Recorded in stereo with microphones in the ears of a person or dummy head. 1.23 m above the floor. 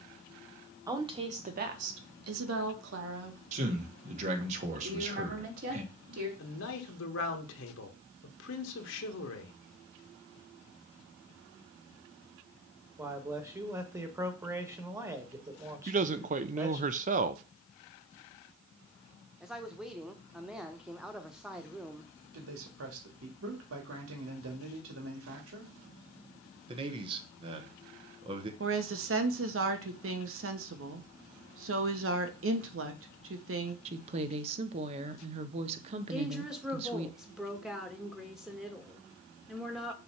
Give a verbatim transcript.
Own taste the best. Isabel, Clara. Soon, the dragon's horse was heard. Do you remember Mitya, dear? The Knight of the Round Table, the Prince of Chivalry. Why, bless you, let the appropriation lag if it wants. She doesn't quite know That's... herself. As I was waiting, a man came out of a side room. Did they suppress the beetroot by granting an indemnity to the manufacturer? The Navy's men. Of the... For as the senses are to things sensible, so is our intellect to things. She played a simple air, and her voice accompanied it. Dangerous revolts broke out in Greece and Italy, and were not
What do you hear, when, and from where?
0.9 s a woman speaking: 10° right (ahead or behind), 1.1 m; by 3.4 s 70° right (ahead or behind), 1.7 m
3.5 s a man speaking: 45° right (ahead or behind), 1.7 m
4.8 s a woman speaking: 55° right (ahead or behind), 3.5 m
6.4 s a man speaking: 65° left (ahead or behind), 1.6 m
13.0 s a man speaking: 10° right (ahead or behind), 1.1 m
15.9 s a man speaking: 35° right (ahead or behind), 0.5 m
19.4 s a man speaking: centre (ahead or behind), 1.1 m
22.3 s a man speaking: 85° right, 1.8 m
26.7 s a man speaking: 30° right (ahead or behind), 1.1 m
28.6 s a woman speaking: 65° right (ahead or behind), 0.9 m
33.9 s a woman speaking: 40° right (ahead or behind), 0.9 m
36.1 s a woman speaking: 5° right (ahead or behind), 1.6 m